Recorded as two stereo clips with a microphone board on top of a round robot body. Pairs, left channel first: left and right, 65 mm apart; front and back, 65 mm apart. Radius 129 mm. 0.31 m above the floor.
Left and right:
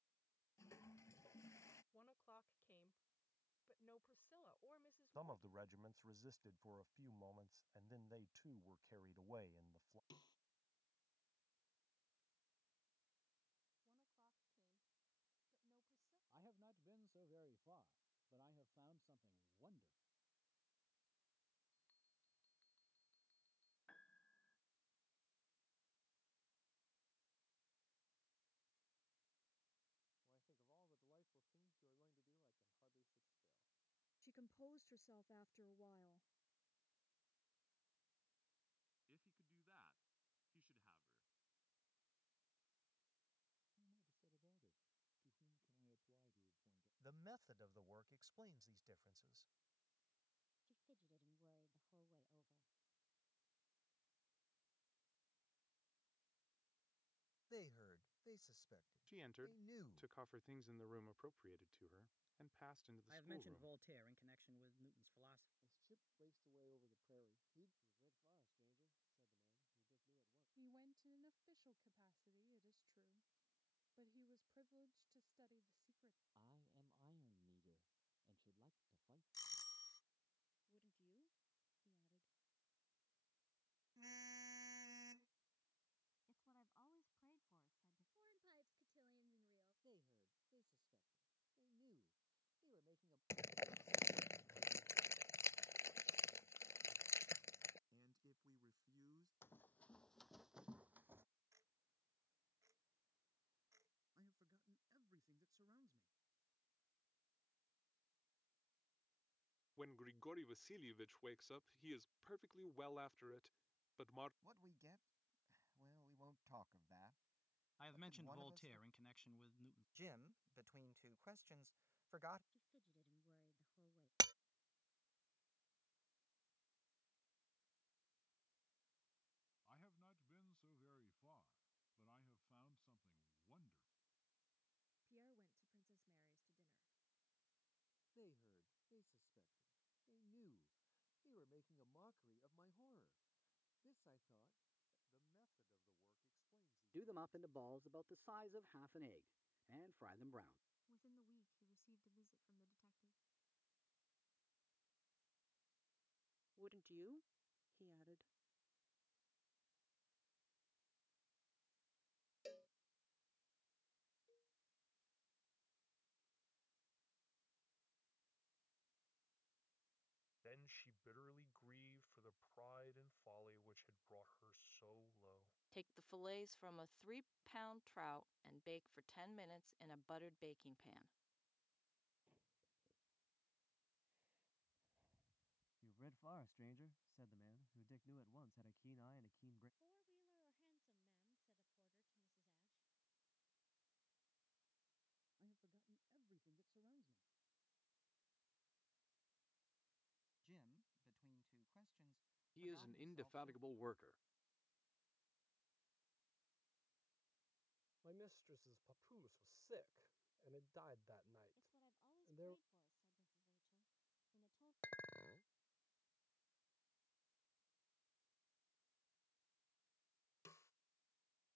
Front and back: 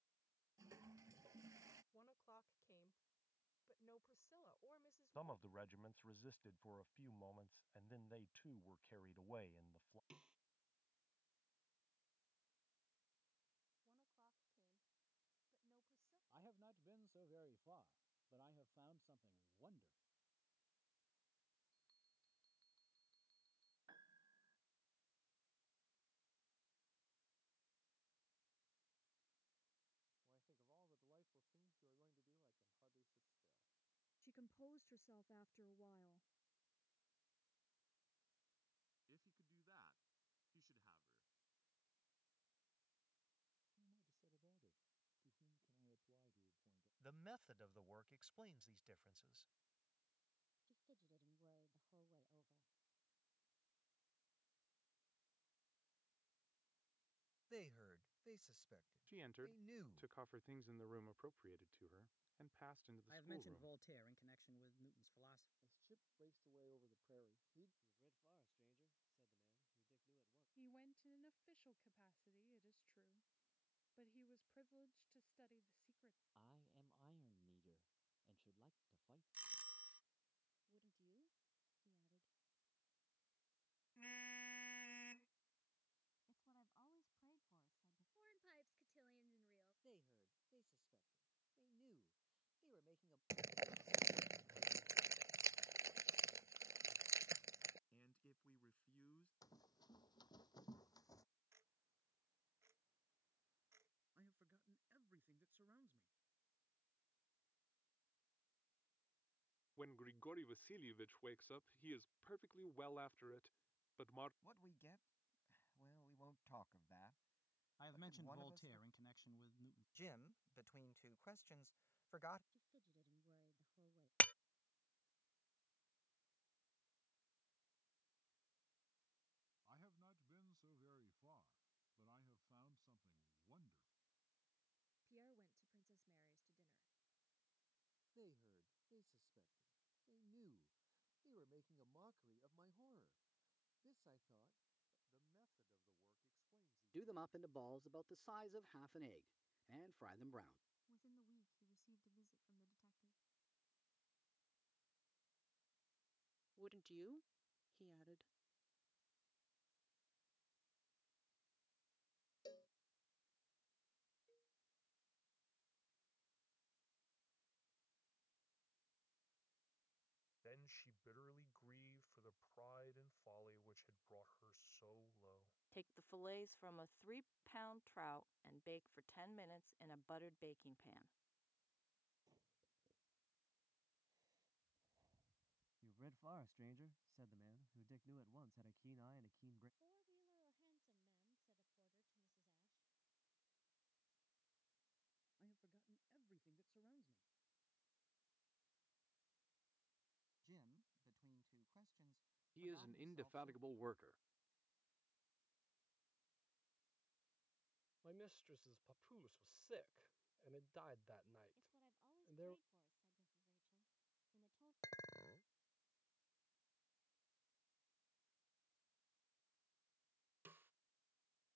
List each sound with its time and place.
0.6 s a toilet flushing: 140° left
1.9 s a woman speaking: 35° left
5.2 s a man speaking: 60° right
10.1 s a snare drum: 100° left
13.8 s a woman speaking: 130° right
16.3 s a man speaking: 135° right
21.7 s a bell: 160° left
23.9 s a piano: 170° left
30.2 s a man speaking: 135° left
34.2 s a woman speaking: 50° left
39.1 s a man speaking: 160° right
43.8 s a man speaking: 150° right
47.0 s a man speaking: 105° right
50.7 s a woman speaking: 160° right
57.5 s a man speaking: 100° left
59.1 s a man speaking: 155° right
63.1 s a man speaking: 35° right
65.6 s a man speaking: 130° right
67.8 s a man speaking: 85° right
70.6 s a woman speaking: 70° right
76.3 s a man speaking: 95° right
79.3 s a doorbell: 110° left
80.7 s a woman speaking: 160° left
84.0 s a car horn: 65° right
86.3 s a woman speaking: 35° left
88.2 s a woman speaking: 95° right
89.8 s a man speaking: 100° right
93.3 s crushing: 140° left
97.9 s a man speaking: 70° right
99.4 s running footsteps: 35° left; by 101.2 s 30° right
101.5 s ticking: 135° right
104.2 s a man speaking: 120° right
109.8 s a man speaking: straight ahead
114.4 s a man speaking: 50° right
117.8 s a man speaking: 10° left
120.0 s a man speaking: 45° right
122.5 s a woman speaking: 175° left
124.2 s breaking glass: 70° right
129.7 s a man speaking: 165° left
135.1 s a woman speaking: 140° right
138.2 s a man speaking: 145° left
145.1 s a man speaking: 135° left
146.9 s a man speaking: 80° right
150.9 s a woman speaking: 40° left
156.6 s a woman speaking: 95° right
162.4 s a cowbell: 5° right
164.3 s a cowbell: 70° left
170.4 s a man speaking: 35° left
175.7 s a woman speaking: 15° left
182.3 s breathing: 160° right
185.8 s a man speaking: 140° left
189.8 s a woman speaking: straight behind
195.4 s a man speaking: 80° right
200.4 s a man speaking: 170° right
202.6 s a man speaking: 150° left
208.0 s a man speaking: 105° right
211.6 s a woman speaking: 110° left
214.8 s a clink: 30° left
220.4 s a snare drum: 130° left